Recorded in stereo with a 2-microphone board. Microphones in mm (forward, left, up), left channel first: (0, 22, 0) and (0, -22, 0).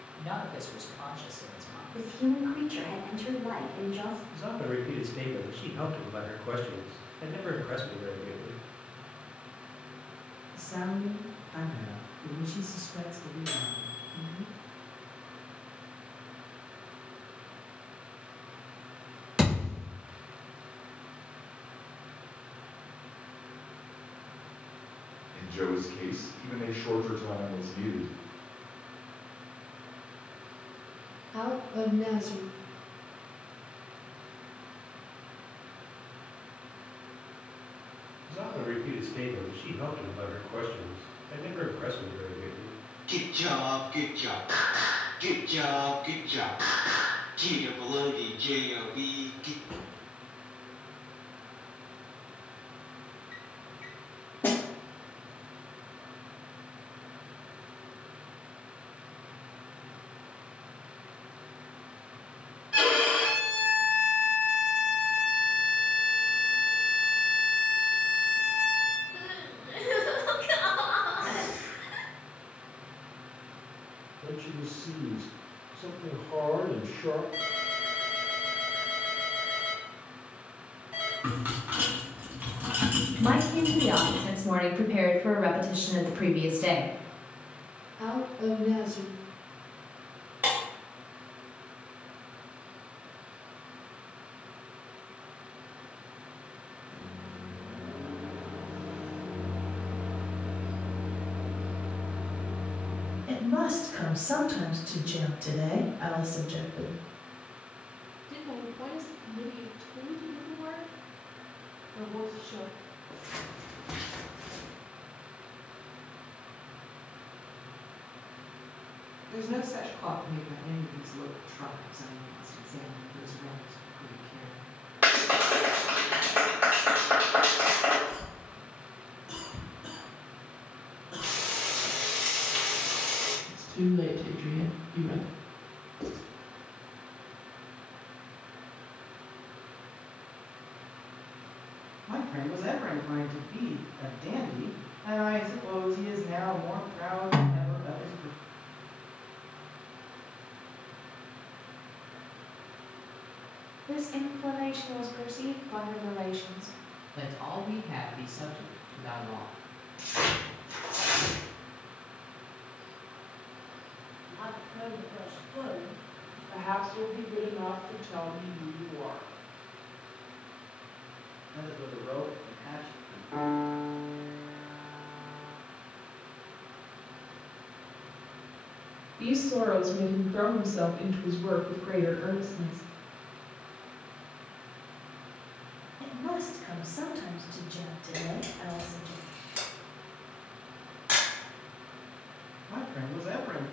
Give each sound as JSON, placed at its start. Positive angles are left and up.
{"t": 0.2, "sound": "a man speaking", "side_deg": -5, "distance_m": 0.7}
{"t": 1.9, "sound": "a woman speaking", "side_deg": -35, "distance_m": 1.3}
{"t": 4.3, "sound": "a man speaking", "side_deg": -10, "distance_m": 0.6}
{"t": 10.5, "sound": "a man speaking", "side_deg": 20, "distance_m": 1.1}
{"t": 13.5, "sound": "a microwave", "side_deg": 15, "distance_m": 0.9}
{"t": 19.4, "sound": "a thud", "side_deg": -25, "distance_m": 1.1}
{"t": 25.3, "sound": "a man speaking", "side_deg": 50, "distance_m": 0.7}
{"t": 31.3, "sound": "a woman speaking", "side_deg": -10, "distance_m": 0.6}
{"t": 38.3, "sound": "a man speaking", "side_deg": -55, "distance_m": 1.1}
{"t": 43.1, "sound": "singing", "side_deg": -50, "distance_m": 1.4}
{"t": 49.6, "sound": "a drawer", "side_deg": -50, "distance_m": 1.5}
{"t": 54.4, "sound": "a snare drum", "side_deg": 50, "distance_m": 0.6}
{"t": 62.7, "sound": "a violin", "side_deg": -20, "distance_m": 1.6}
{"t": 69.1, "sound": "crying", "side_deg": 40, "distance_m": 0.6}
{"t": 71.2, "sound": "a gunshot", "side_deg": -65, "distance_m": 1.1}
{"t": 74.2, "sound": "a man speaking", "side_deg": 15, "distance_m": 1.0}
{"t": 77.3, "sound": "a ringtone", "side_deg": -40, "distance_m": 1.4}
{"t": 81.2, "sound": "a rattle", "side_deg": -45, "distance_m": 0.6}
{"t": 83.2, "sound": "a woman speaking", "side_deg": -35, "distance_m": 0.7}
{"t": 88.0, "sound": "a woman speaking", "side_deg": -20, "distance_m": 1.0}
{"t": 90.4, "sound": "breaking glass", "side_deg": -50, "distance_m": 1.0}
{"t": 96.9, "sound": "a microwave", "side_deg": -50, "distance_m": 1.1}
{"t": 103.3, "sound": "a woman speaking", "side_deg": -40, "distance_m": 1.2}
{"t": 108.3, "sound": "a woman speaking", "side_deg": 15, "distance_m": 0.7}
{"t": 113.1, "sound": "scissors", "side_deg": -15, "distance_m": 0.7}
{"t": 119.3, "sound": "a woman speaking", "side_deg": -45, "distance_m": 1.7}
{"t": 125.0, "sound": "a clap", "side_deg": -50, "distance_m": 1.2}
{"t": 128.1, "sound": "a cough", "side_deg": -20, "distance_m": 0.6}
{"t": 131.2, "sound": "frying", "side_deg": 10, "distance_m": 1.5}
{"t": 133.5, "sound": "a woman speaking", "side_deg": -30, "distance_m": 1.6}
{"t": 136.0, "sound": "writing", "side_deg": -5, "distance_m": 0.9}
{"t": 142.1, "sound": "a man speaking", "side_deg": -40, "distance_m": 0.8}
{"t": 147.3, "sound": "a snare drum", "side_deg": -45, "distance_m": 1.6}
{"t": 153.9, "sound": "a woman speaking", "side_deg": -25, "distance_m": 1.2}
{"t": 157.2, "sound": "a man speaking", "side_deg": -15, "distance_m": 0.7}
{"t": 160.0, "sound": "tearing paper", "side_deg": -45, "distance_m": 1.7}
{"t": 164.2, "sound": "a woman speaking", "side_deg": -55, "distance_m": 1.2}
{"t": 166.5, "sound": "a woman speaking", "side_deg": 20, "distance_m": 1.2}
{"t": 171.5, "sound": "a man speaking", "side_deg": -15, "distance_m": 1.4}
{"t": 173.3, "sound": "a piano", "side_deg": -55, "distance_m": 1.3}
{"t": 179.2, "sound": "a woman speaking", "side_deg": -5, "distance_m": 1.4}
{"t": 186.0, "sound": "a woman speaking", "side_deg": 35, "distance_m": 0.7}
{"t": 188.1, "sound": "a camera shutter", "side_deg": -40, "distance_m": 1.5}
{"t": 192.7, "sound": "a man speaking", "side_deg": -55, "distance_m": 1.3}